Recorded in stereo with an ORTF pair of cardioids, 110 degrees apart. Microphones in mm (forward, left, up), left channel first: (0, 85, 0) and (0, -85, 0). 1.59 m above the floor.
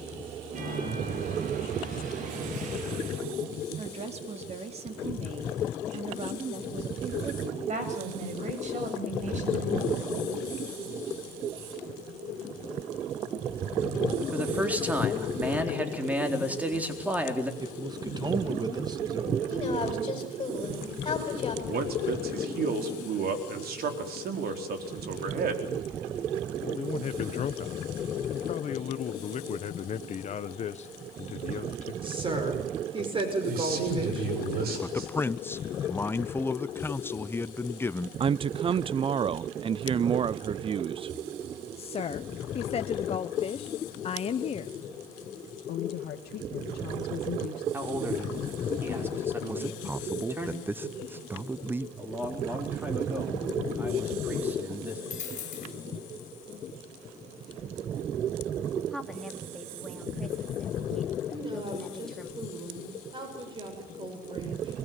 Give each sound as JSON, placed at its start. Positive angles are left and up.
{"t": 0.5, "sound": "a chime", "azimuth_deg": -50, "distance_m": 9.0}
{"t": 3.8, "sound": "a woman speaking", "azimuth_deg": -40, "distance_m": 4.0}
{"t": 7.6, "sound": "a woman speaking", "azimuth_deg": -45, "distance_m": 9.5}
{"t": 14.3, "sound": "a man speaking", "azimuth_deg": -10, "distance_m": 4.0}
{"t": 17.6, "sound": "a man speaking", "azimuth_deg": -25, "distance_m": 2.5}
{"t": 19.5, "sound": "a woman speaking", "azimuth_deg": 30, "distance_m": 8.5}
{"t": 21.7, "sound": "a man speaking", "azimuth_deg": -65, "distance_m": 4.5}
{"t": 26.6, "sound": "a man speaking", "azimuth_deg": 45, "distance_m": 0.9}
{"t": 32.0, "sound": "a woman speaking", "azimuth_deg": -30, "distance_m": 5.0}
{"t": 33.5, "sound": "a man speaking", "azimuth_deg": -65, "distance_m": 7.0}
{"t": 34.8, "sound": "a man speaking", "azimuth_deg": 15, "distance_m": 0.7}
{"t": 38.2, "sound": "a man speaking", "azimuth_deg": -35, "distance_m": 0.5}
{"t": 41.8, "sound": "a woman speaking", "azimuth_deg": 35, "distance_m": 0.9}
{"t": 45.7, "sound": "a woman speaking", "azimuth_deg": 70, "distance_m": 2.0}
{"t": 47.7, "sound": "a man speaking", "azimuth_deg": -15, "distance_m": 5.5}
{"t": 49.5, "sound": "a man speaking", "azimuth_deg": -10, "distance_m": 0.7}
{"t": 52.0, "sound": "a man speaking", "azimuth_deg": -10, "distance_m": 3.5}
{"t": 55.1, "sound": "a dropped coin", "azimuth_deg": 45, "distance_m": 4.5}
{"t": 58.9, "sound": "a woman speaking", "azimuth_deg": 5, "distance_m": 3.5}
{"t": 61.3, "sound": "a woman speaking", "azimuth_deg": -30, "distance_m": 6.5}